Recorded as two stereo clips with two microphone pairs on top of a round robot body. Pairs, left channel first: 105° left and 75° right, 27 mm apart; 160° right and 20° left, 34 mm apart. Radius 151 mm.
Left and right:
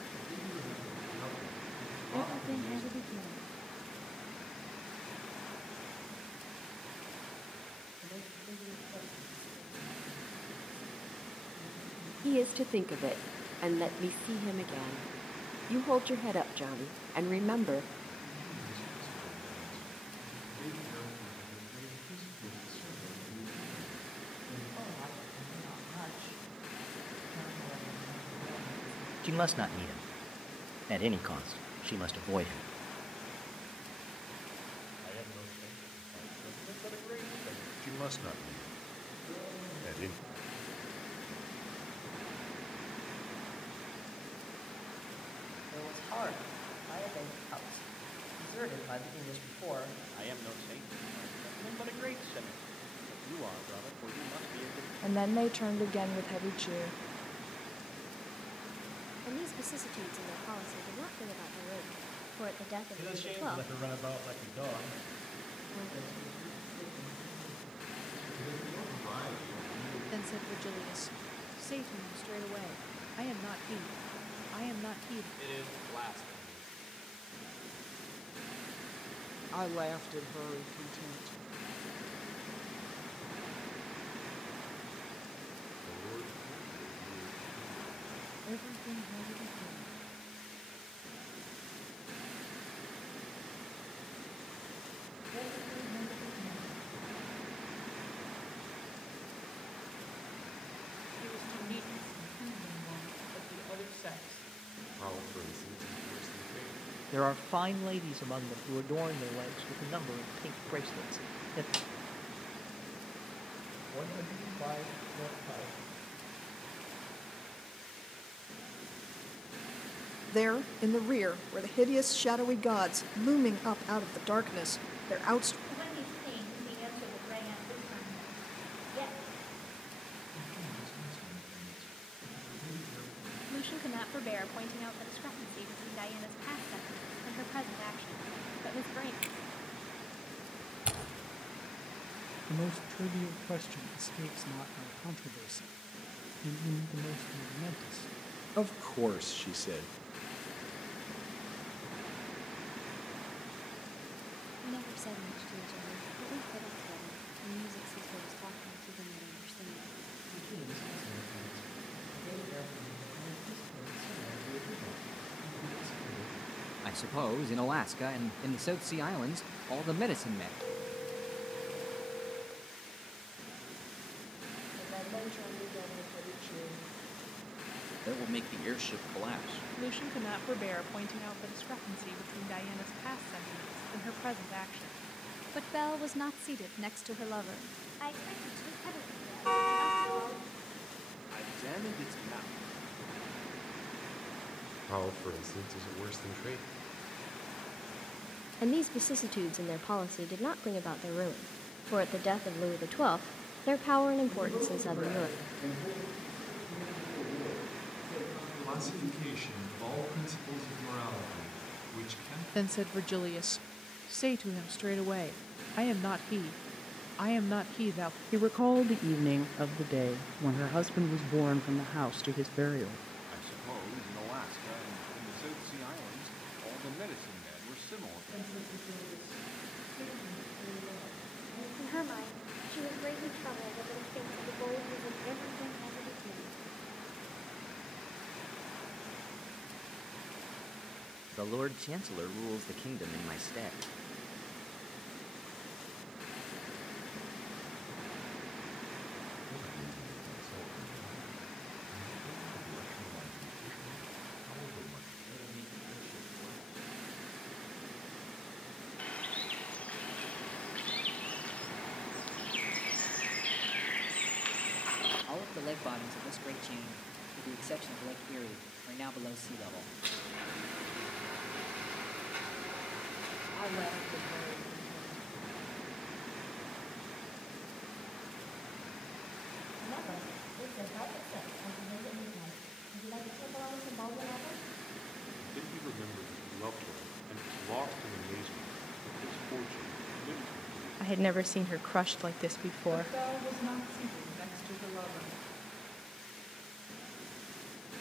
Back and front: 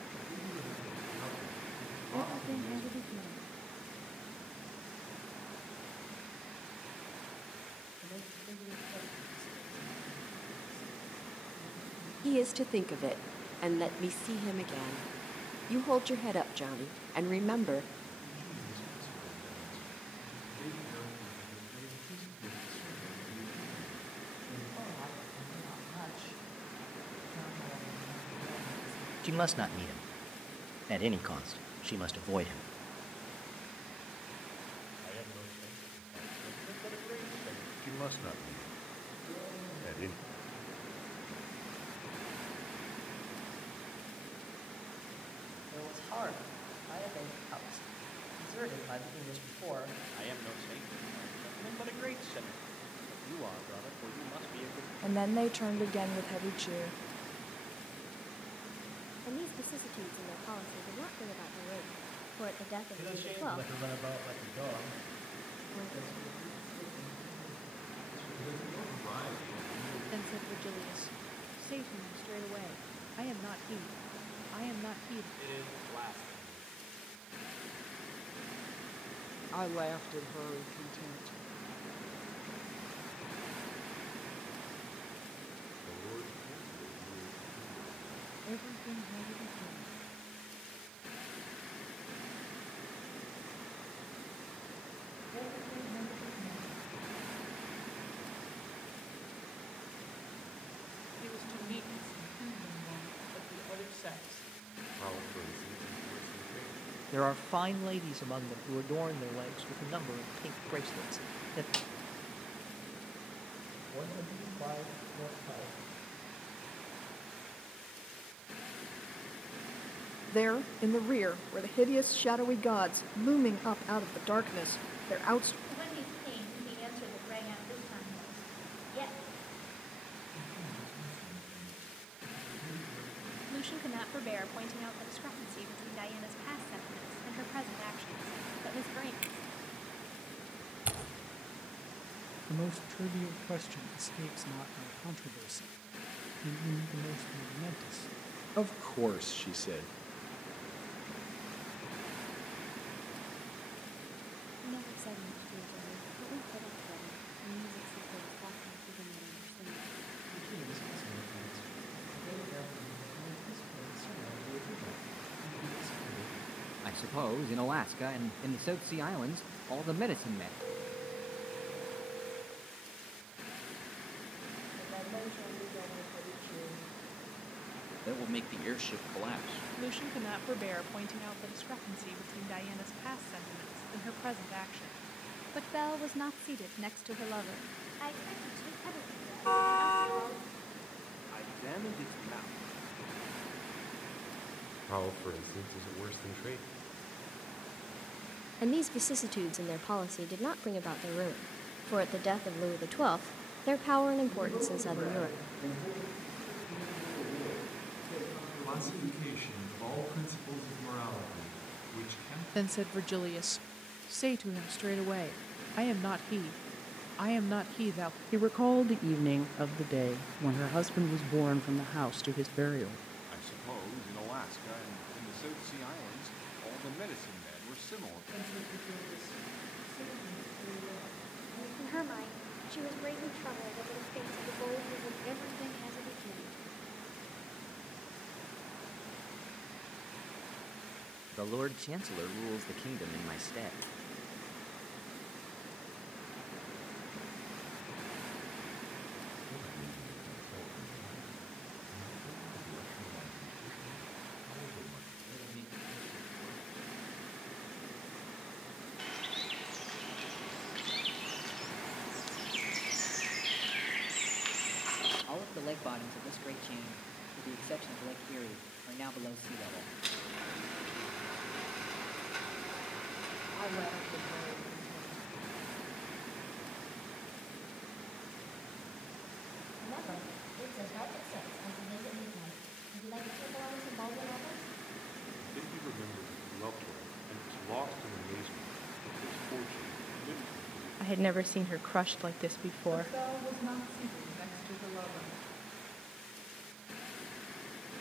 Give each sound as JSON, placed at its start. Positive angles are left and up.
{"t": 0.2, "sound": "a man speaking", "azimuth_deg": -45, "distance_m": 6.5}
{"t": 2.1, "sound": "a woman speaking", "azimuth_deg": 15, "distance_m": 1.0}
{"t": 8.0, "sound": "a man speaking", "azimuth_deg": -95, "distance_m": 3.5}
{"t": 12.2, "sound": "a woman speaking", "azimuth_deg": -65, "distance_m": 1.1}
{"t": 18.2, "sound": "a man speaking", "azimuth_deg": 160, "distance_m": 9.0}
{"t": 24.8, "sound": "a woman speaking", "azimuth_deg": -65, "distance_m": 5.5}
{"t": 29.2, "sound": "a man speaking", "azimuth_deg": -45, "distance_m": 1.0}
{"t": 35.0, "sound": "a man speaking", "azimuth_deg": 130, "distance_m": 4.0}
{"t": 37.8, "sound": "a man speaking", "azimuth_deg": 170, "distance_m": 1.2}
{"t": 39.1, "sound": "a man speaking", "azimuth_deg": -95, "distance_m": 8.0}
{"t": 45.7, "sound": "a man speaking", "azimuth_deg": 80, "distance_m": 2.5}
{"t": 50.1, "sound": "a man speaking", "azimuth_deg": -50, "distance_m": 1.3}
{"t": 55.0, "sound": "a woman speaking", "azimuth_deg": 125, "distance_m": 0.8}
{"t": 59.3, "sound": "a woman speaking", "azimuth_deg": -155, "distance_m": 1.3}
{"t": 63.0, "sound": "a man speaking", "azimuth_deg": -15, "distance_m": 3.0}
{"t": 65.7, "sound": "a woman speaking", "azimuth_deg": -115, "distance_m": 9.5}
{"t": 68.4, "sound": "a man speaking", "azimuth_deg": -175, "distance_m": 10.0}
{"t": 70.1, "sound": "a woman speaking", "azimuth_deg": 45, "distance_m": 1.0}
{"t": 75.4, "sound": "a man speaking", "azimuth_deg": 15, "distance_m": 2.5}
{"t": 79.5, "sound": "a woman speaking", "azimuth_deg": -170, "distance_m": 0.8}
{"t": 85.8, "sound": "a man speaking", "azimuth_deg": 175, "distance_m": 2.5}
{"t": 88.5, "sound": "a woman speaking", "azimuth_deg": 180, "distance_m": 1.0}
{"t": 95.3, "sound": "a woman speaking", "azimuth_deg": -130, "distance_m": 4.0}
{"t": 101.2, "sound": "a woman speaking", "azimuth_deg": 145, "distance_m": 2.5}
{"t": 105.0, "sound": "a man speaking", "azimuth_deg": -150, "distance_m": 3.5}
{"t": 107.1, "sound": "a man speaking", "azimuth_deg": -50, "distance_m": 0.7}
{"t": 111.7, "sound": "a snare drum", "azimuth_deg": -130, "distance_m": 1.0}
{"t": 113.9, "sound": "a man speaking", "azimuth_deg": 0, "distance_m": 3.0}
{"t": 120.3, "sound": "a woman speaking", "azimuth_deg": 180, "distance_m": 0.8}
{"t": 125.7, "sound": "a woman speaking", "azimuth_deg": -105, "distance_m": 5.0}
{"t": 130.3, "sound": "a man speaking", "azimuth_deg": -5, "distance_m": 7.5}
{"t": 133.5, "sound": "a woman speaking", "azimuth_deg": 95, "distance_m": 1.8}
{"t": 139.2, "sound": "a camera shutter", "azimuth_deg": -30, "distance_m": 4.0}
{"t": 142.5, "sound": "a man speaking", "azimuth_deg": 110, "distance_m": 1.1}
{"t": 148.6, "sound": "a man speaking", "azimuth_deg": 180, "distance_m": 1.1}
{"t": 154.6, "sound": "a woman speaking", "azimuth_deg": 20, "distance_m": 1.4}
{"t": 160.3, "sound": "a man speaking", "azimuth_deg": -65, "distance_m": 9.0}
{"t": 166.8, "sound": "a man speaking", "azimuth_deg": 25, "distance_m": 0.7}
{"t": 170.6, "sound": "a phone ringing", "azimuth_deg": 35, "distance_m": 2.5}
{"t": 174.8, "sound": "a woman speaking", "azimuth_deg": -15, "distance_m": 3.5}
{"t": 178.1, "sound": "a man speaking", "azimuth_deg": 155, "distance_m": 1.4}
{"t": 179.8, "sound": "a woman speaking", "azimuth_deg": 90, "distance_m": 1.1}
{"t": 185.6, "sound": "a woman speaking", "azimuth_deg": 20, "distance_m": 0.6}
{"t": 188.0, "sound": "a woman speaking", "azimuth_deg": 155, "distance_m": 2.5}
{"t": 189.4, "sound": "a car horn", "azimuth_deg": -160, "distance_m": 4.5}
{"t": 191.3, "sound": "a man speaking", "azimuth_deg": -160, "distance_m": 1.7}
{"t": 194.9, "sound": "a man speaking", "azimuth_deg": 165, "distance_m": 2.5}
{"t": 198.6, "sound": "a woman speaking", "azimuth_deg": 125, "distance_m": 0.9}
{"t": 204.3, "sound": "a man speaking", "azimuth_deg": -160, "distance_m": 10.0}
{"t": 208.6, "sound": "a man speaking", "azimuth_deg": -165, "distance_m": 5.5}
{"t": 212.6, "sound": "a woman speaking", "azimuth_deg": 120, "distance_m": 0.7}
{"t": 218.3, "sound": "a woman speaking", "azimuth_deg": -60, "distance_m": 0.6}
{"t": 223.3, "sound": "a man speaking", "azimuth_deg": -110, "distance_m": 1.6}
{"t": 228.3, "sound": "a woman speaking", "azimuth_deg": -70, "distance_m": 9.5}
{"t": 231.8, "sound": "a woman speaking", "azimuth_deg": 130, "distance_m": 2.5}
{"t": 235.2, "sound": "a woman speaking", "azimuth_deg": -75, "distance_m": 2.0}
{"t": 241.3, "sound": "a man speaking", "azimuth_deg": -45, "distance_m": 0.6}
{"t": 243.8, "sound": "a snare drum", "azimuth_deg": -150, "distance_m": 0.5}
{"t": 249.5, "sound": "a man speaking", "azimuth_deg": -25, "distance_m": 3.5}
{"t": 255.3, "sound": "a man speaking", "azimuth_deg": -110, "distance_m": 6.0}
{"t": 259.0, "sound": "a bird", "azimuth_deg": 125, "distance_m": 1.8}
{"t": 265.3, "sound": "a man speaking", "azimuth_deg": 165, "distance_m": 1.7}
{"t": 270.0, "sound": "a blender", "azimuth_deg": -65, "distance_m": 9.0}
{"t": 273.6, "sound": "a woman speaking", "azimuth_deg": 145, "distance_m": 4.0}
{"t": 279.8, "sound": "a woman speaking", "azimuth_deg": 150, "distance_m": 4.0}
{"t": 285.4, "sound": "a man speaking", "azimuth_deg": -30, "distance_m": 2.0}
{"t": 291.0, "sound": "a woman speaking", "azimuth_deg": -15, "distance_m": 0.6}
{"t": 292.9, "sound": "a woman speaking", "azimuth_deg": -25, "distance_m": 3.0}